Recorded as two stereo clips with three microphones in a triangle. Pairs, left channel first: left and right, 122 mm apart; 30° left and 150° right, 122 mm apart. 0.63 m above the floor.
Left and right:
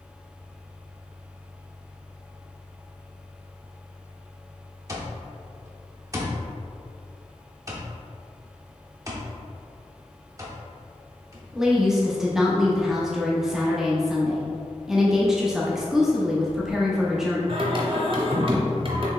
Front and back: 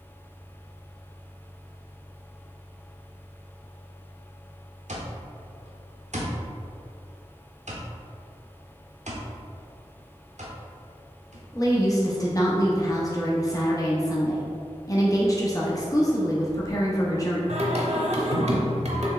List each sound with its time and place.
4.9 s an alarm clock: 155° right, 0.8 m
11.5 s a woman speaking: 5° right, 0.8 m
17.5 s singing: 135° right, 0.8 m